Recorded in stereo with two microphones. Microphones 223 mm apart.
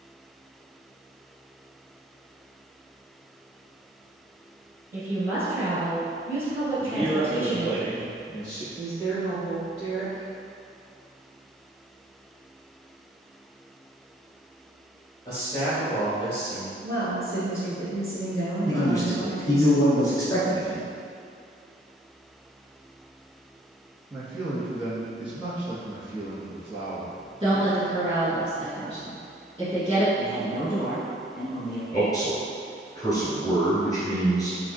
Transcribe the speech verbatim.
If you must travel, use public Vera is transportation. related in si- He's very humble. Derek, A staff of office. Wow, said Mister Whitney, sitting down He and eyeing his understood. He knew what was expected of him. My feeling for them is much like my feeling for the flower. Don't let the crowd ask that person. If they get it, they have no door and only a Oh, so cursive word, which means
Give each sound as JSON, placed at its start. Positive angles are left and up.
{"t": 4.9, "sound": "a woman speaking", "side_deg": -10, "distance_m": 1.5}
{"t": 6.8, "sound": "a man speaking", "side_deg": 30, "distance_m": 1.9}
{"t": 8.8, "sound": "a woman speaking", "side_deg": 5, "distance_m": 1.9}
{"t": 15.2, "sound": "a man speaking", "side_deg": 25, "distance_m": 1.2}
{"t": 16.8, "sound": "a woman speaking", "side_deg": 15, "distance_m": 1.1}
{"t": 18.7, "sound": "a man speaking", "side_deg": 15, "distance_m": 1.2}
{"t": 24.1, "sound": "a man speaking", "side_deg": -10, "distance_m": 1.4}
{"t": 27.4, "sound": "a woman speaking", "side_deg": -20, "distance_m": 1.1}
{"t": 30.2, "sound": "a man speaking", "side_deg": 40, "distance_m": 1.6}
{"t": 31.9, "sound": "a man speaking", "side_deg": 15, "distance_m": 1.5}